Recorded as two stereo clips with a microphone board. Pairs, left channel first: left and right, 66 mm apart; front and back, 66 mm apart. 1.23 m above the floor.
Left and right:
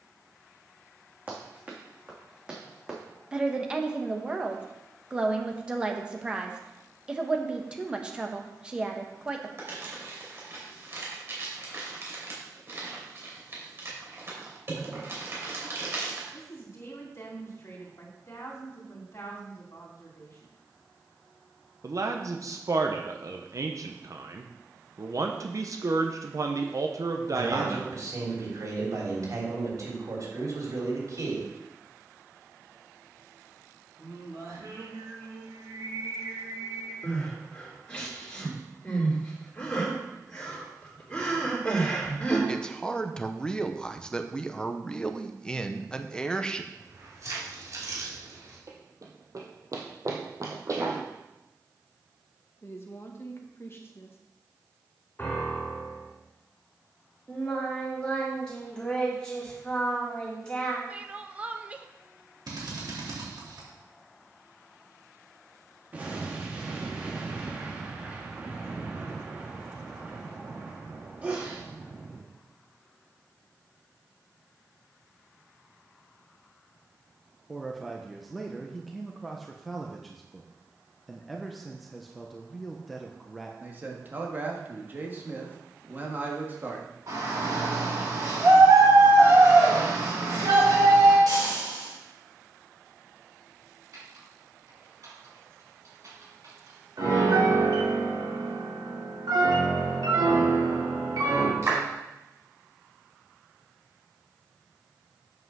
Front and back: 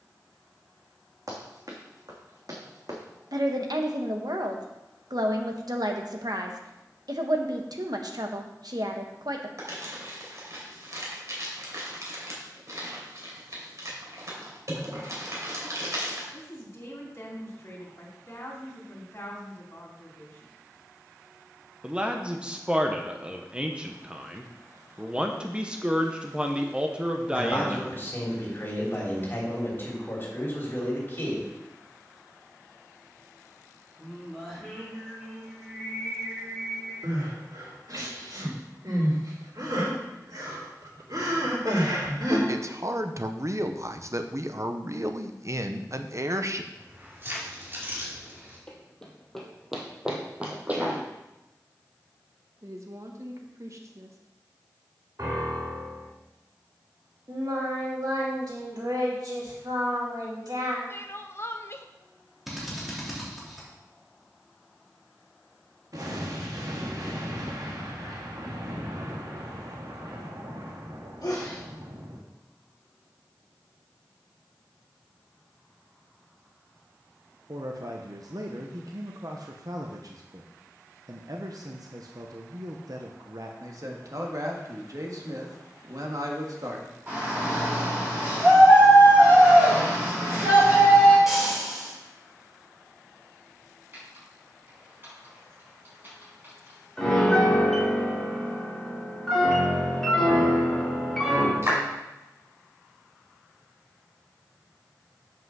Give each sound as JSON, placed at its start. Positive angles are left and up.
{"t": 1.3, "sound": "running footsteps", "azimuth_deg": -150, "distance_m": 3.5}
{"t": 3.3, "sound": "a woman speaking", "azimuth_deg": -165, "distance_m": 1.2}
{"t": 9.6, "sound": "crumpling", "azimuth_deg": -140, "distance_m": 3.0}
{"t": 16.3, "sound": "a woman speaking", "azimuth_deg": 55, "distance_m": 2.5}
{"t": 21.8, "sound": "a man speaking", "azimuth_deg": -105, "distance_m": 0.8}
{"t": 27.3, "sound": "a man speaking", "azimuth_deg": -60, "distance_m": 3.5}
{"t": 34.0, "sound": "singing", "azimuth_deg": -90, "distance_m": 5.0}
{"t": 37.0, "sound": "crying", "azimuth_deg": 165, "distance_m": 3.0}
{"t": 42.5, "sound": "a man speaking", "azimuth_deg": 165, "distance_m": 0.7}
{"t": 46.7, "sound": "keys jangling", "azimuth_deg": -125, "distance_m": 2.5}
{"t": 48.7, "sound": "running footsteps", "azimuth_deg": -70, "distance_m": 2.0}
{"t": 52.6, "sound": "a woman speaking", "azimuth_deg": 140, "distance_m": 1.0}
{"t": 55.2, "sound": "a piano", "azimuth_deg": 150, "distance_m": 3.5}
{"t": 57.3, "sound": "singing", "azimuth_deg": 165, "distance_m": 3.0}
{"t": 60.9, "sound": "crying", "azimuth_deg": -30, "distance_m": 0.6}
{"t": 62.5, "sound": "a drill", "azimuth_deg": -90, "distance_m": 2.5}
{"t": 65.9, "sound": "an explosion", "azimuth_deg": -155, "distance_m": 1.6}
{"t": 71.2, "sound": "a sneeze", "azimuth_deg": -30, "distance_m": 1.9}
{"t": 77.5, "sound": "a man speaking", "azimuth_deg": 180, "distance_m": 0.8}
{"t": 83.6, "sound": "a man speaking", "azimuth_deg": -150, "distance_m": 1.5}
{"t": 87.1, "sound": "a shout", "azimuth_deg": -120, "distance_m": 4.0}
{"t": 91.3, "sound": "frying", "azimuth_deg": -95, "distance_m": 3.5}
{"t": 93.9, "sound": "typing on a keyboard", "azimuth_deg": -120, "distance_m": 4.5}
{"t": 97.0, "sound": "a piano", "azimuth_deg": -80, "distance_m": 2.5}
{"t": 101.6, "sound": "a clap", "azimuth_deg": -130, "distance_m": 4.5}